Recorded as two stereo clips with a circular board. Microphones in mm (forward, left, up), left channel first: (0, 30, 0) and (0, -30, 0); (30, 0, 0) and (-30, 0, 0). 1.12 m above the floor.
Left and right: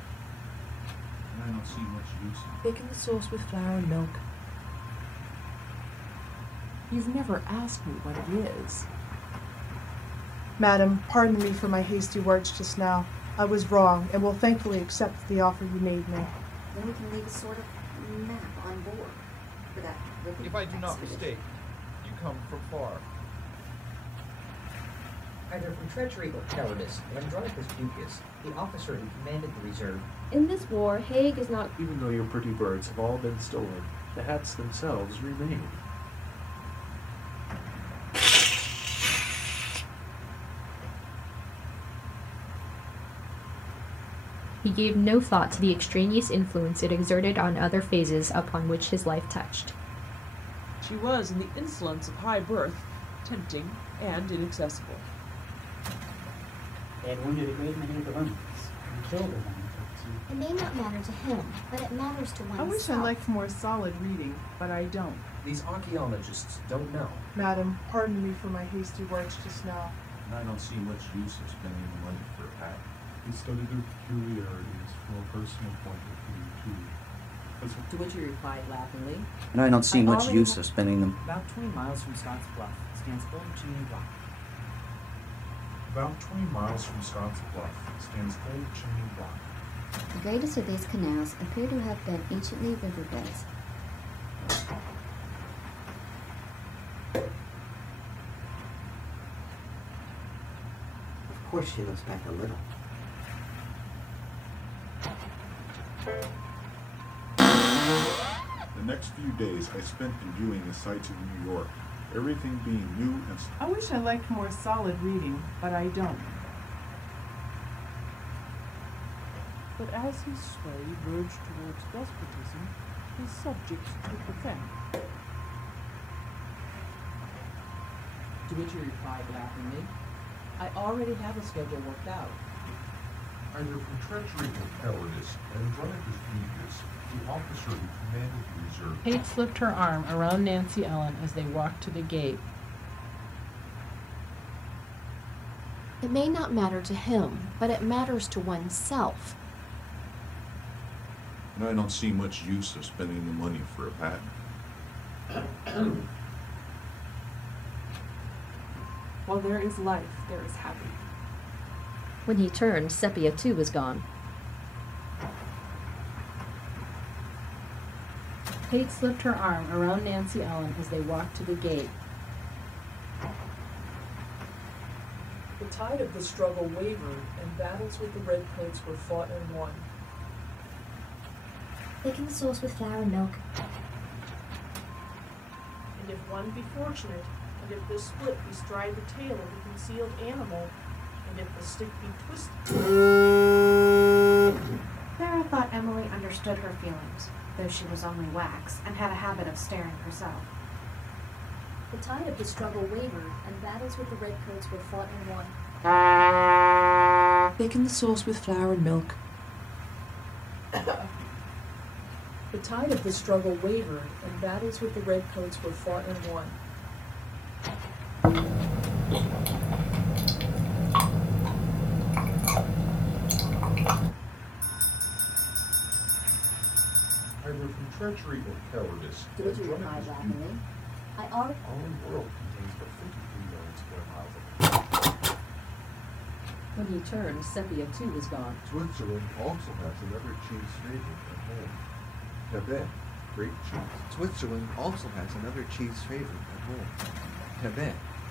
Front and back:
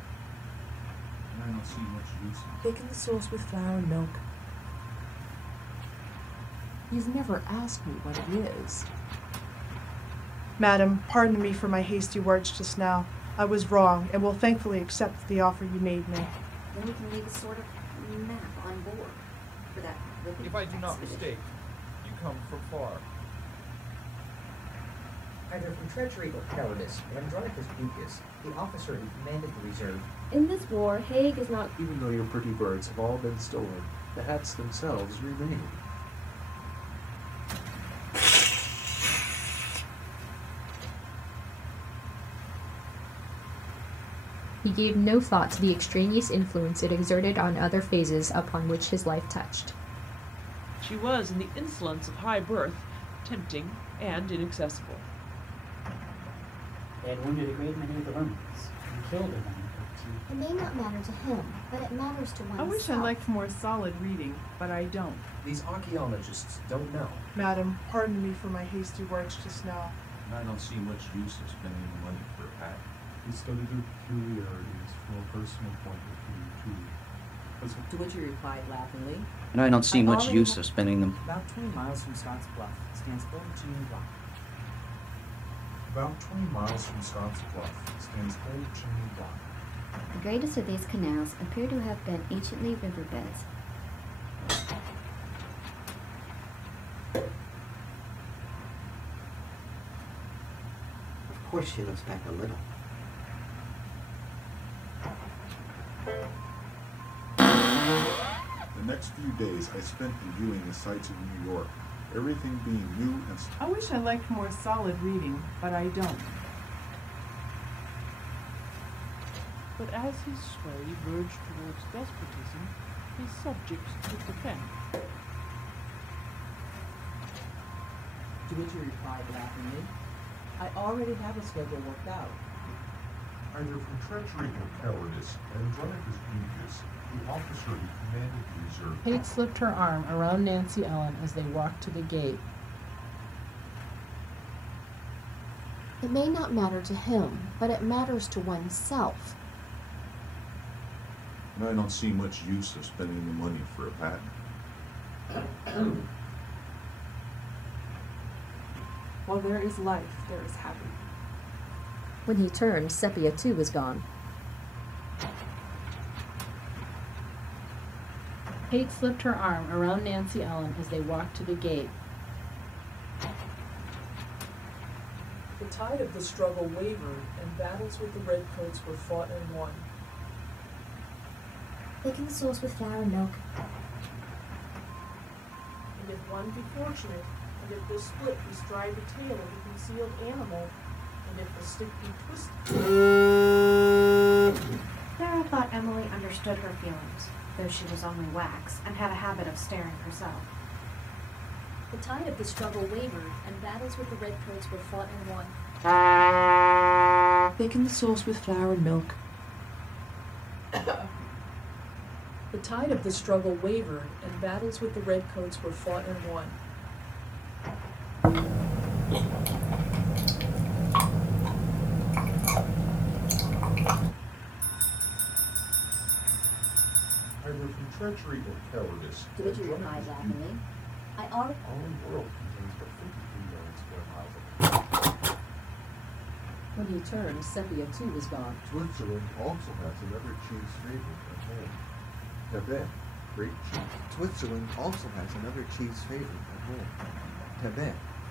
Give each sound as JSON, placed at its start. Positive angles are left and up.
{"t": 1.3, "sound": "a man speaking", "azimuth_deg": 30, "distance_m": 2.5}
{"t": 2.6, "sound": "a woman speaking", "azimuth_deg": 145, "distance_m": 0.6}
{"t": 6.9, "sound": "a woman speaking", "azimuth_deg": -40, "distance_m": 0.5}
{"t": 10.6, "sound": "a woman speaking", "azimuth_deg": 85, "distance_m": 0.5}
{"t": 16.7, "sound": "a woman speaking", "azimuth_deg": -55, "distance_m": 1.8}
{"t": 20.4, "sound": "a man speaking", "azimuth_deg": -140, "distance_m": 0.7}
{"t": 25.5, "sound": "a man speaking", "azimuth_deg": -25, "distance_m": 2.5}
{"t": 30.3, "sound": "a woman speaking", "azimuth_deg": 160, "distance_m": 0.7}
{"t": 31.8, "sound": "a man speaking", "azimuth_deg": 30, "distance_m": 1.3}
{"t": 38.1, "sound": "laughter", "azimuth_deg": 15, "distance_m": 0.8}
{"t": 44.6, "sound": "a woman speaking", "azimuth_deg": 35, "distance_m": 0.5}
{"t": 50.8, "sound": "a woman speaking", "azimuth_deg": 75, "distance_m": 0.6}
{"t": 57.0, "sound": "a man speaking", "azimuth_deg": -55, "distance_m": 2.0}
{"t": 60.3, "sound": "a woman speaking", "azimuth_deg": -5, "distance_m": 1.4}
{"t": 62.6, "sound": "a woman speaking", "azimuth_deg": 60, "distance_m": 0.8}
{"t": 65.4, "sound": "a man speaking", "azimuth_deg": -45, "distance_m": 2.5}
{"t": 67.3, "sound": "a woman speaking", "azimuth_deg": -95, "distance_m": 1.3}
{"t": 70.3, "sound": "a man speaking", "azimuth_deg": -70, "distance_m": 2.0}
{"t": 73.2, "sound": "a man speaking", "azimuth_deg": 30, "distance_m": 1.8}
{"t": 77.9, "sound": "a woman speaking", "azimuth_deg": 45, "distance_m": 1.0}
{"t": 79.5, "sound": "a man speaking", "azimuth_deg": -70, "distance_m": 0.5}
{"t": 81.2, "sound": "a man speaking", "azimuth_deg": 30, "distance_m": 1.0}
{"t": 85.9, "sound": "a man speaking", "azimuth_deg": 20, "distance_m": 2.0}
{"t": 90.1, "sound": "a woman speaking", "azimuth_deg": 65, "distance_m": 0.8}
{"t": 94.4, "sound": "a whoosh", "azimuth_deg": 105, "distance_m": 1.2}
{"t": 97.1, "sound": "a pop", "azimuth_deg": -15, "distance_m": 1.7}
{"t": 101.3, "sound": "a man speaking", "azimuth_deg": 90, "distance_m": 0.9}
{"t": 106.1, "sound": "a piano", "azimuth_deg": -30, "distance_m": 1.9}
{"t": 107.4, "sound": "a cupboard door", "azimuth_deg": 0, "distance_m": 0.5}
{"t": 108.8, "sound": "a man speaking", "azimuth_deg": 35, "distance_m": 1.3}
{"t": 113.6, "sound": "a woman speaking", "azimuth_deg": -130, "distance_m": 0.8}
{"t": 119.8, "sound": "a woman speaking", "azimuth_deg": 75, "distance_m": 0.7}
{"t": 124.9, "sound": "a pop", "azimuth_deg": 0, "distance_m": 1.0}
{"t": 128.5, "sound": "a woman speaking", "azimuth_deg": -15, "distance_m": 1.0}
{"t": 133.5, "sound": "a man speaking", "azimuth_deg": -40, "distance_m": 2.5}
{"t": 139.1, "sound": "a woman speaking", "azimuth_deg": -165, "distance_m": 0.6}
{"t": 146.0, "sound": "a woman speaking", "azimuth_deg": 0, "distance_m": 0.5}
{"t": 151.6, "sound": "a man speaking", "azimuth_deg": -5, "distance_m": 0.9}
{"t": 155.3, "sound": "a cough", "azimuth_deg": 5, "distance_m": 2.0}
{"t": 159.3, "sound": "a woman speaking", "azimuth_deg": -35, "distance_m": 1.1}
{"t": 162.3, "sound": "a woman speaking", "azimuth_deg": 20, "distance_m": 0.5}
{"t": 168.7, "sound": "a woman speaking", "azimuth_deg": -60, "distance_m": 0.8}
{"t": 175.6, "sound": "a woman speaking", "azimuth_deg": -40, "distance_m": 2.5}
{"t": 182.0, "sound": "a woman speaking", "azimuth_deg": -20, "distance_m": 2.0}
{"t": 186.0, "sound": "a woman speaking", "azimuth_deg": 5, "distance_m": 2.0}
{"t": 192.7, "sound": "a phone buzzing", "azimuth_deg": -70, "distance_m": 1.9}
{"t": 195.2, "sound": "a woman speaking", "azimuth_deg": -50, "distance_m": 1.9}
{"t": 201.9, "sound": "a woman speaking", "azimuth_deg": -80, "distance_m": 1.2}
{"t": 205.8, "sound": "a trumpet", "azimuth_deg": -60, "distance_m": 0.7}
{"t": 207.6, "sound": "a woman speaking", "azimuth_deg": 15, "distance_m": 0.6}
{"t": 210.7, "sound": "a cough", "azimuth_deg": -100, "distance_m": 1.2}
{"t": 212.5, "sound": "a woman speaking", "azimuth_deg": -90, "distance_m": 1.4}
{"t": 218.2, "sound": "chewing", "azimuth_deg": -140, "distance_m": 0.8}
{"t": 224.6, "sound": "a bell", "azimuth_deg": -45, "distance_m": 2.5}
{"t": 227.4, "sound": "a man speaking", "azimuth_deg": -25, "distance_m": 2.0}
{"t": 229.4, "sound": "a woman speaking", "azimuth_deg": -70, "distance_m": 1.6}
{"t": 231.6, "sound": "a man speaking", "azimuth_deg": 0, "distance_m": 2.0}
{"t": 234.6, "sound": "a zipper", "azimuth_deg": -170, "distance_m": 0.6}
{"t": 236.8, "sound": "a woman speaking", "azimuth_deg": 20, "distance_m": 1.8}
{"t": 238.7, "sound": "a man speaking", "azimuth_deg": -20, "distance_m": 1.2}
{"t": 244.1, "sound": "a man speaking", "azimuth_deg": 15, "distance_m": 0.9}